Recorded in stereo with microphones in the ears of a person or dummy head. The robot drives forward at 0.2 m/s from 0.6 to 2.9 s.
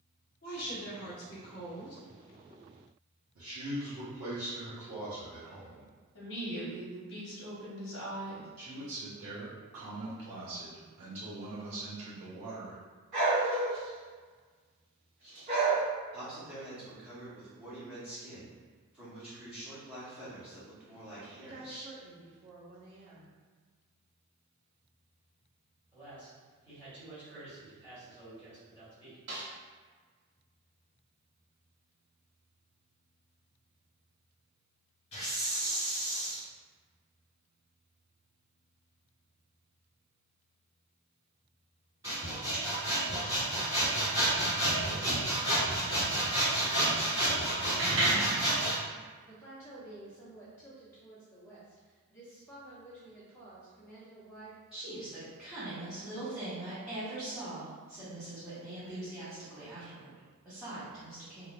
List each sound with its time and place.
0.4 s a woman speaking: 50° left (ahead or behind), 1.1 m; by 2.0 s 45° left (ahead or behind), 1.3 m
3.4 s a man speaking: 60° right (ahead or behind), 0.9 m
6.2 s a woman speaking: 65° left (ahead or behind), 1.0 m
8.6 s a man speaking: 75° right (ahead or behind), 1.5 m
13.1 s a dog barking: 35° right (ahead or behind), 1.2 m
16.1 s a man speaking: 5° right (ahead or behind), 1.2 m
21.4 s a woman speaking: 35° right (ahead or behind), 0.6 m
25.9 s a man speaking: 5° right (ahead or behind), 1.3 m
29.3 s a snare drum: 45° right (ahead or behind), 1.6 m
35.1 s a hiss: 25° left (ahead or behind), 1.4 m
42.0 s sawing: 10° right (ahead or behind), 1.4 m
47.8 s a sliding door: 65° right (ahead or behind), 0.7 m
49.2 s a woman speaking: 15° left (ahead or behind), 1.1 m
54.7 s a woman speaking: 5° right (ahead or behind), 0.8 m